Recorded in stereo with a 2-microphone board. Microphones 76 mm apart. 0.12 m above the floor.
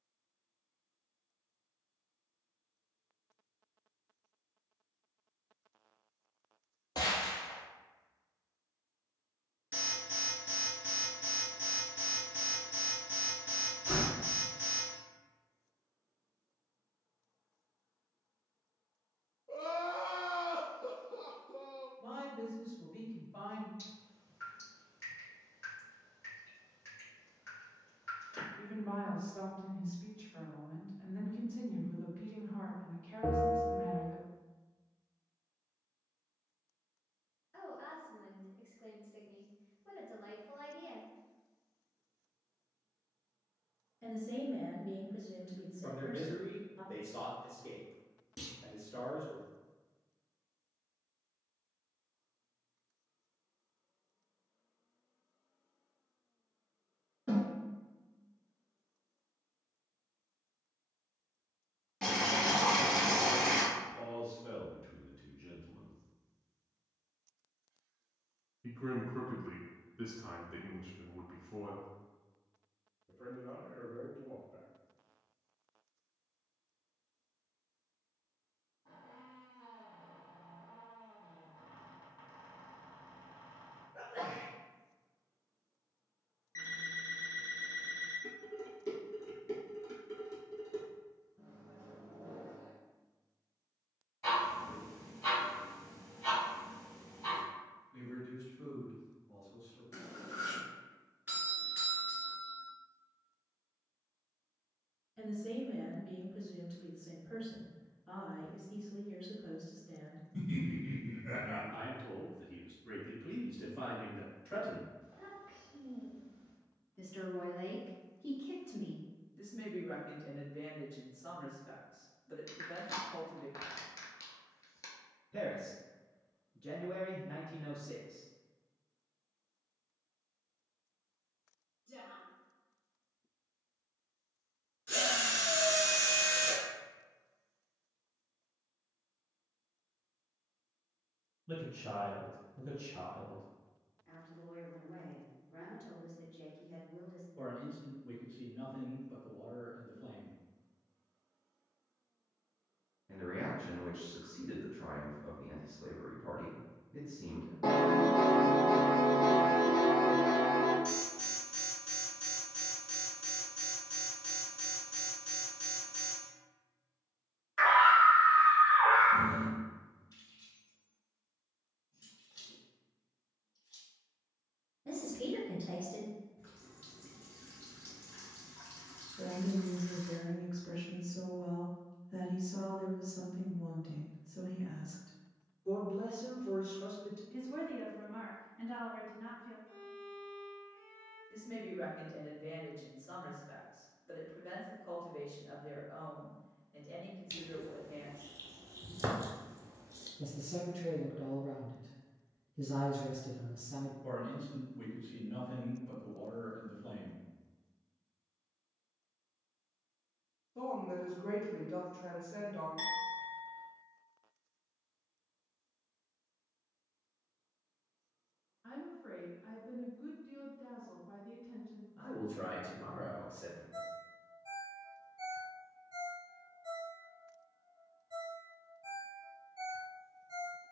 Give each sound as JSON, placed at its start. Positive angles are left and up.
{"t": 7.0, "sound": "a gunshot", "side_deg": 65, "distance_m": 0.7}
{"t": 9.7, "sound": "an alarm", "side_deg": -20, "distance_m": 1.8}
{"t": 13.9, "sound": "a door slam", "side_deg": 40, "distance_m": 1.4}
{"t": 19.5, "sound": "crying", "side_deg": 75, "distance_m": 0.5}
{"t": 22.0, "sound": "a woman speaking", "side_deg": 25, "distance_m": 1.9}
{"t": 23.8, "sound": "dripping", "side_deg": 30, "distance_m": 1.7}
{"t": 28.6, "sound": "a woman speaking", "side_deg": 20, "distance_m": 1.5}
{"t": 33.2, "sound": "a bell", "side_deg": 5, "distance_m": 0.8}
{"t": 37.5, "sound": "a woman speaking", "side_deg": 30, "distance_m": 1.7}
{"t": 44.0, "sound": "a woman speaking", "side_deg": 35, "distance_m": 1.4}
{"t": 45.8, "sound": "a man speaking", "side_deg": 40, "distance_m": 1.4}
{"t": 48.4, "sound": "a clunk", "side_deg": 0, "distance_m": 0.5}
{"t": 57.3, "sound": "a snare drum", "side_deg": -20, "distance_m": 0.8}
{"t": 62.0, "sound": "boiling", "side_deg": 10, "distance_m": 1.0}
{"t": 63.7, "sound": "a man speaking", "side_deg": 15, "distance_m": 1.1}
{"t": 68.6, "sound": "a man speaking", "side_deg": -10, "distance_m": 1.2}
{"t": 73.1, "sound": "a man speaking", "side_deg": 15, "distance_m": 1.8}
{"t": 78.8, "sound": "a squeak", "side_deg": 65, "distance_m": 2.0}
{"t": 83.9, "sound": "a sneeze", "side_deg": -20, "distance_m": 1.2}
{"t": 86.5, "sound": "an alarm clock", "side_deg": 45, "distance_m": 1.1}
{"t": 88.2, "sound": "dishes clattering", "side_deg": 45, "distance_m": 1.2}
{"t": 91.4, "sound": "a microwave", "side_deg": -25, "distance_m": 1.4}
{"t": 94.2, "sound": "ticking", "side_deg": 35, "distance_m": 1.4}
{"t": 97.9, "sound": "a man speaking", "side_deg": 25, "distance_m": 1.9}
{"t": 99.9, "sound": "cutlery clinking", "side_deg": 40, "distance_m": 0.9}
{"t": 101.3, "sound": "a doorbell", "side_deg": -20, "distance_m": 1.9}
{"t": 105.2, "sound": "a woman speaking", "side_deg": 5, "distance_m": 1.3}
{"t": 110.3, "sound": "laughter", "side_deg": 0, "distance_m": 1.2}
{"t": 111.7, "sound": "a man speaking", "side_deg": 25, "distance_m": 1.5}
{"t": 115.0, "sound": "a child speaking", "side_deg": 65, "distance_m": 1.8}
{"t": 117.0, "sound": "a woman speaking", "side_deg": 30, "distance_m": 1.2}
{"t": 119.4, "sound": "a woman speaking", "side_deg": 25, "distance_m": 1.4}
{"t": 122.5, "sound": "crushing", "side_deg": 50, "distance_m": 0.6}
{"t": 125.3, "sound": "a man speaking", "side_deg": 15, "distance_m": 1.4}
{"t": 131.9, "sound": "a woman speaking", "side_deg": 20, "distance_m": 1.4}
{"t": 134.9, "sound": "a drill", "side_deg": 30, "distance_m": 1.1}
{"t": 141.5, "sound": "a man speaking", "side_deg": -20, "distance_m": 1.3}
{"t": 144.1, "sound": "a woman speaking", "side_deg": 40, "distance_m": 1.8}
{"t": 147.4, "sound": "a man speaking", "side_deg": 20, "distance_m": 1.1}
{"t": 153.1, "sound": "a man speaking", "side_deg": -5, "distance_m": 1.1}
{"t": 157.6, "sound": "a piano", "side_deg": 65, "distance_m": 0.8}
{"t": 160.8, "sound": "an alarm", "side_deg": 15, "distance_m": 0.8}
{"t": 167.6, "sound": "a scream", "side_deg": 10, "distance_m": 1.6}
{"t": 170.1, "sound": "keys jangling", "side_deg": 55, "distance_m": 1.9}
{"t": 174.8, "sound": "a woman speaking", "side_deg": -20, "distance_m": 1.1}
{"t": 176.4, "sound": "a running tap", "side_deg": 25, "distance_m": 1.1}
{"t": 179.2, "sound": "a woman speaking", "side_deg": 5, "distance_m": 1.1}
{"t": 185.7, "sound": "a woman speaking", "side_deg": 40, "distance_m": 1.8}
{"t": 187.3, "sound": "a woman speaking", "side_deg": 25, "distance_m": 1.8}
{"t": 189.7, "sound": "a violin", "side_deg": 15, "distance_m": 1.0}
{"t": 191.3, "sound": "a woman speaking", "side_deg": 25, "distance_m": 1.8}
{"t": 197.3, "sound": "crushing", "side_deg": -40, "distance_m": 0.5}
{"t": 200.2, "sound": "a man speaking", "side_deg": -15, "distance_m": 1.2}
{"t": 204.0, "sound": "a man speaking", "side_deg": 25, "distance_m": 1.6}
{"t": 210.6, "sound": "a woman speaking", "side_deg": 50, "distance_m": 1.9}
{"t": 212.8, "sound": "a clink", "side_deg": 35, "distance_m": 1.7}
{"t": 218.6, "sound": "a woman speaking", "side_deg": 20, "distance_m": 1.3}
{"t": 222.0, "sound": "a man speaking", "side_deg": 20, "distance_m": 1.3}
{"t": 223.7, "sound": "a ringtone", "side_deg": -60, "distance_m": 0.8}